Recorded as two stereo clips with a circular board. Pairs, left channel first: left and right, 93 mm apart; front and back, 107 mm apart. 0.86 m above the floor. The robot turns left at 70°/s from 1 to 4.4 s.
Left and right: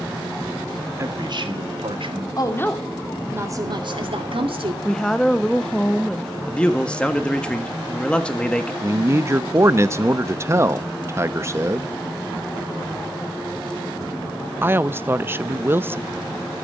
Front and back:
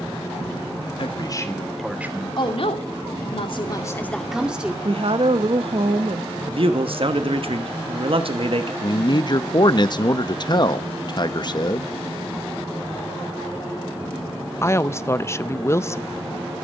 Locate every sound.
1.0 s a man speaking: 30° right, 2.5 m; by 2.3 s 120° right, 2.5 m
2.4 s a woman speaking: 45° left, 2.5 m; by 4.8 s 100° right, 2.5 m
4.8 s a woman speaking: 175° left, 0.9 m
6.5 s a man speaking: 170° left, 1.5 m
8.8 s a man speaking: 35° right, 0.8 m
14.6 s a woman speaking: 40° right, 0.5 m